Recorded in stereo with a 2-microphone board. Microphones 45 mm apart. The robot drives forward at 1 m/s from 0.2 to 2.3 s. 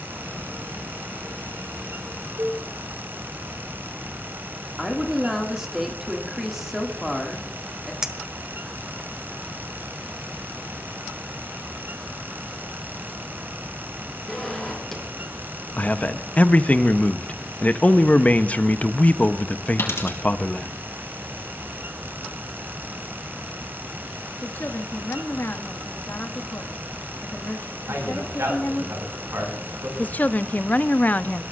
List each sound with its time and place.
2.4 s a cowbell: 70° right (ahead or behind), 2.5 m
4.8 s a woman speaking: 5° right (ahead or behind), 1.9 m
8.0 s a clink: 15° right (ahead or behind), 1.2 m
14.3 s a zipper: 5° left (ahead or behind), 5 m
15.8 s a man speaking: 30° left (ahead or behind), 0.7 m
19.8 s a dropped coin: 70° left (ahead or behind), 2.5 m
24.4 s a woman speaking: 55° left (ahead or behind), 1.5 m
27.9 s a man speaking: 80° right, 5.5 m
30.0 s a woman speaking: 35° left (ahead or behind), 0.6 m